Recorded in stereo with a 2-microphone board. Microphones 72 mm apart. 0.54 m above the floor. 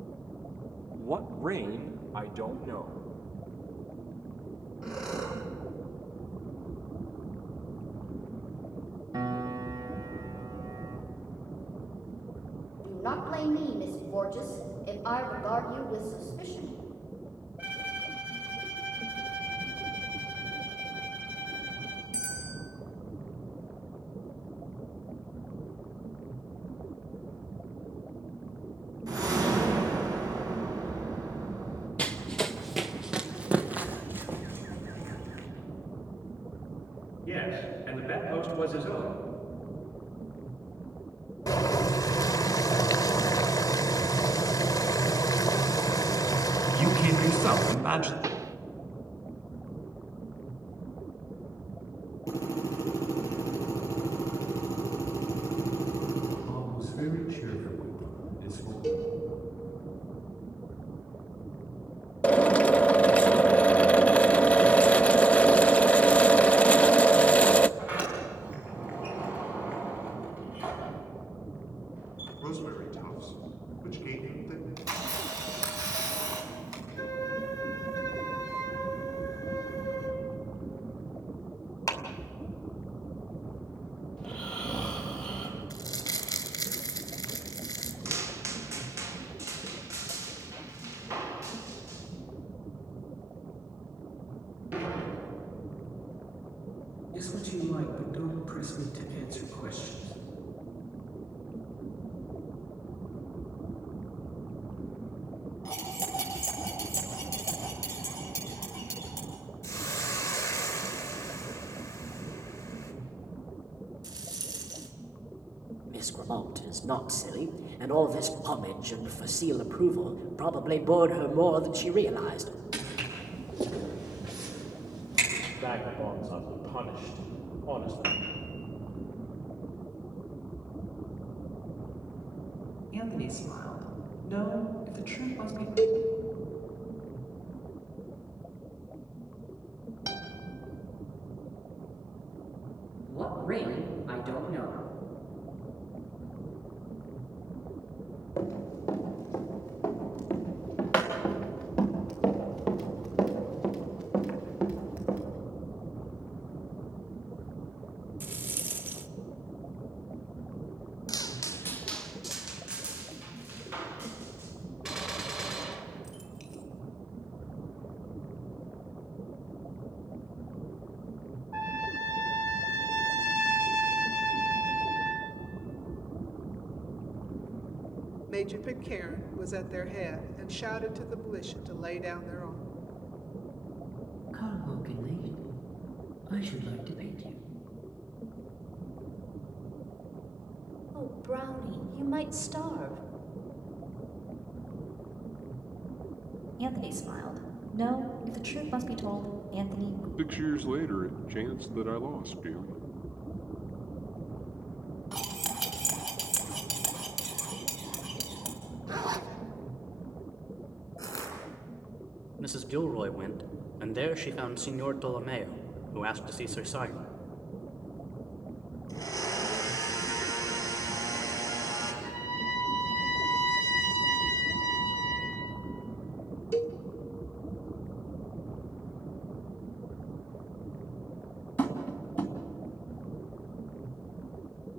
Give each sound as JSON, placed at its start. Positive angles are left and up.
{"t": 1.0, "sound": "a man speaking", "side_deg": -30, "distance_m": 0.9}
{"t": 4.8, "sound": "breathing", "side_deg": -10, "distance_m": 5.0}
{"t": 9.1, "sound": "a piano", "side_deg": -75, "distance_m": 1.5}
{"t": 12.8, "sound": "a woman speaking", "side_deg": 35, "distance_m": 2.0}
{"t": 17.6, "sound": "a violin", "side_deg": -25, "distance_m": 3.5}
{"t": 22.1, "sound": "a bell", "side_deg": -80, "distance_m": 9.5}
{"t": 29.1, "sound": "a whoosh", "side_deg": -65, "distance_m": 4.5}
{"t": 32.0, "sound": "running footsteps", "side_deg": 20, "distance_m": 1.1}
{"t": 37.3, "sound": "a man speaking", "side_deg": 25, "distance_m": 10.0}
{"t": 41.5, "sound": "boiling", "side_deg": 65, "distance_m": 0.7}
{"t": 46.8, "sound": "a man speaking", "side_deg": -35, "distance_m": 2.5}
{"t": 48.2, "sound": "a pop", "side_deg": -50, "distance_m": 0.6}
{"t": 52.3, "sound": "a drill", "side_deg": 55, "distance_m": 9.0}
{"t": 56.5, "sound": "a man speaking", "side_deg": 40, "distance_m": 4.5}
{"t": 58.8, "sound": "a cowbell", "side_deg": 0, "distance_m": 8.0}
{"t": 62.2, "sound": "a drill", "side_deg": 20, "distance_m": 0.5}
{"t": 67.8, "sound": "a sliding door", "side_deg": -25, "distance_m": 5.5}
{"t": 72.4, "sound": "a man speaking", "side_deg": 40, "distance_m": 4.5}
{"t": 74.8, "sound": "a camera shutter", "side_deg": -65, "distance_m": 4.5}
{"t": 77.0, "sound": "a flute", "side_deg": 55, "distance_m": 4.0}
{"t": 81.9, "sound": "a clap", "side_deg": 50, "distance_m": 2.5}
{"t": 84.2, "sound": "snoring", "side_deg": 15, "distance_m": 4.5}
{"t": 85.7, "sound": "crumpling", "side_deg": 60, "distance_m": 2.0}
{"t": 88.0, "sound": "footsteps", "side_deg": -45, "distance_m": 1.5}
{"t": 94.7, "sound": "dishes clattering", "side_deg": -25, "distance_m": 8.5}
{"t": 97.1, "sound": "a man speaking", "side_deg": 25, "distance_m": 7.5}
{"t": 105.7, "sound": "cutlery clinking", "side_deg": 40, "distance_m": 8.5}
{"t": 109.6, "sound": "a hiss", "side_deg": 45, "distance_m": 2.5}
{"t": 114.0, "sound": "a rattle", "side_deg": -85, "distance_m": 1.9}
{"t": 115.9, "sound": "a man speaking", "side_deg": -50, "distance_m": 1.6}
{"t": 122.7, "sound": "footsteps", "side_deg": -80, "distance_m": 9.5}
{"t": 125.6, "sound": "a man speaking", "side_deg": -65, "distance_m": 2.0}
{"t": 128.0, "sound": "a piano", "side_deg": -35, "distance_m": 2.0}
{"t": 132.9, "sound": "a woman speaking", "side_deg": 30, "distance_m": 6.5}
{"t": 135.8, "sound": "a cowbell", "side_deg": 35, "distance_m": 1.6}
{"t": 140.1, "sound": "a guitar", "side_deg": -55, "distance_m": 3.0}
{"t": 143.1, "sound": "a man speaking", "side_deg": -5, "distance_m": 8.5}
{"t": 148.4, "sound": "running footsteps", "side_deg": 40, "distance_m": 5.0}
{"t": 158.2, "sound": "a rattle", "side_deg": -30, "distance_m": 0.9}
{"t": 161.1, "sound": "footsteps", "side_deg": 70, "distance_m": 1.3}
{"t": 164.8, "sound": "a gunshot", "side_deg": -5, "distance_m": 2.0}
{"t": 171.5, "sound": "a trumpet", "side_deg": -50, "distance_m": 4.0}
{"t": 178.3, "sound": "a woman speaking", "side_deg": -5, "distance_m": 1.1}
{"t": 184.3, "sound": "a man speaking", "side_deg": -15, "distance_m": 5.0}
{"t": 190.9, "sound": "a woman speaking", "side_deg": -50, "distance_m": 2.5}
{"t": 196.6, "sound": "a woman speaking", "side_deg": -65, "distance_m": 3.0}
{"t": 200.2, "sound": "a man speaking", "side_deg": -20, "distance_m": 0.7}
{"t": 205.1, "sound": "cutlery clinking", "side_deg": 0, "distance_m": 3.5}
{"t": 208.9, "sound": "a zipper", "side_deg": -75, "distance_m": 1.2}
{"t": 211.0, "sound": "crushing", "side_deg": 55, "distance_m": 5.0}
{"t": 212.4, "sound": "a man speaking", "side_deg": -10, "distance_m": 1.4}
{"t": 218.9, "sound": "a blender", "side_deg": 60, "distance_m": 4.0}
{"t": 222.0, "sound": "a trumpet", "side_deg": -30, "distance_m": 10.0}
{"t": 226.5, "sound": "a cowbell", "side_deg": 35, "distance_m": 1.3}
{"t": 231.6, "sound": "tapping", "side_deg": 25, "distance_m": 2.5}